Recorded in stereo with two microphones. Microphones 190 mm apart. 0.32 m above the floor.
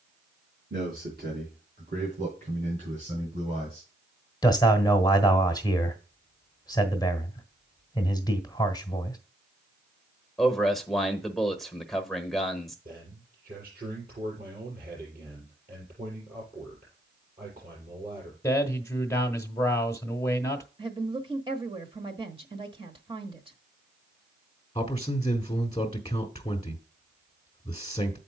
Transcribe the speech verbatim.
"No," said Teddy, a grave look coming into his sunny blue eyes. "Dost thou know why thou art here?" said the Baron, in his deep, harsh voice. Over us whined the bullets from the covering guns. Then, gesturing toward my own head again, and pointing upward, I climbed the ladder. Dad, he drew down his brows in a way not... I have been looking everywhere for my bench, and I can't find it. Hopperson's influence ought to count twenty. The Saint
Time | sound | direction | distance
0.7 | a man speaking | 55° right (ahead or behind) | 5 m
4.4 | a man speaking | 20° left (ahead or behind) | 1.3 m
10.4 | a man speaking | centre (ahead or behind) | 0.9 m
12.8 | a man speaking | 55° right (ahead or behind) | 6.5 m
18.4 | a man speaking | 15° left (ahead or behind) | 1.0 m
20.8 | a woman speaking | 25° right (ahead or behind) | 1.2 m
24.8 | a man speaking | 20° left (ahead or behind) | 1.5 m